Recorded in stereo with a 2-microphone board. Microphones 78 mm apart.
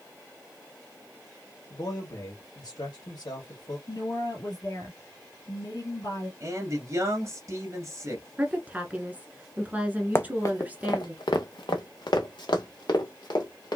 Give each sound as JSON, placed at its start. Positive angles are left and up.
{"t": 1.7, "sound": "a man speaking", "side_deg": 55, "distance_m": 2.5}
{"t": 3.9, "sound": "a woman speaking", "side_deg": 60, "distance_m": 3.0}
{"t": 6.4, "sound": "a man speaking", "side_deg": -40, "distance_m": 2.0}
{"t": 8.4, "sound": "a woman speaking", "side_deg": -20, "distance_m": 1.2}
{"t": 10.2, "sound": "running footsteps", "side_deg": 30, "distance_m": 0.7}